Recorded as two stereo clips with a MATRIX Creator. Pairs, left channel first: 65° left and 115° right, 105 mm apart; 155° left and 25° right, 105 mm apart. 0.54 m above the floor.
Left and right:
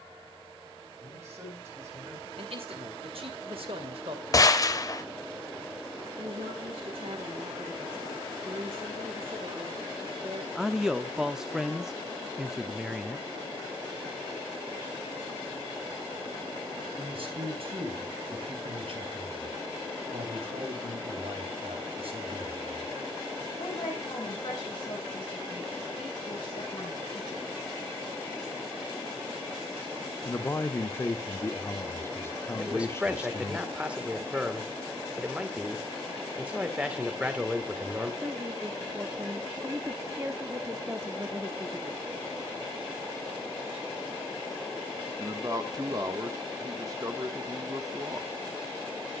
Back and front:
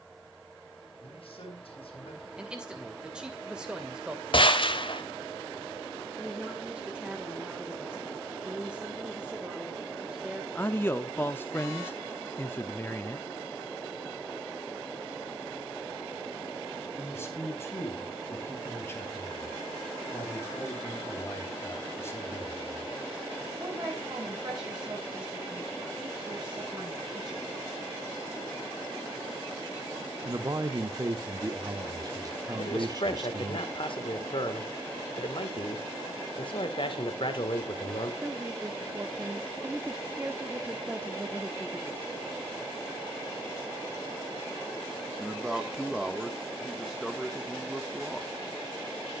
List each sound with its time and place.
1.0 s a man speaking: straight behind, 4.5 m
2.4 s a man speaking: 105° right, 1.8 m
4.3 s a gunshot: 120° left, 1.2 m
6.2 s a woman speaking: 105° right, 1.9 m
10.6 s a man speaking: 170° left, 0.6 m
17.0 s a man speaking: 140° right, 3.5 m
23.6 s a woman speaking: 25° left, 8 m
30.2 s a man speaking: 10° left, 1.1 m
32.6 s a man speaking: 170° left, 1.6 m
38.2 s a woman speaking: 75° right, 1.0 m
45.2 s a man speaking: 105° right, 1.4 m